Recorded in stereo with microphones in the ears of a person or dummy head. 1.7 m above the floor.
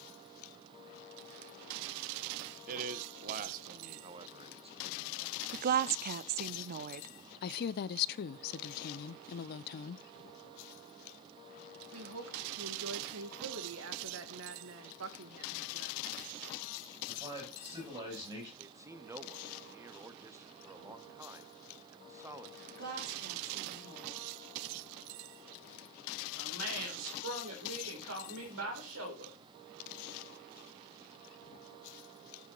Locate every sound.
2.7 s a man speaking: 40° right (ahead or behind), 1.3 m
4.0 s a man speaking: 35° right (ahead or behind), 1.1 m
5.5 s a woman speaking: 55° right (ahead or behind), 0.5 m
7.4 s a woman speaking: 60° left (ahead or behind), 0.7 m
11.9 s a woman speaking: 75° right (ahead or behind), 1.7 m
17.1 s a man speaking: 30° right (ahead or behind), 8.5 m
18.6 s a man speaking: 20° right (ahead or behind), 0.9 m
22.7 s a woman speaking: 60° right (ahead or behind), 4.5 m
26.4 s a woman speaking: 80° right, 5 m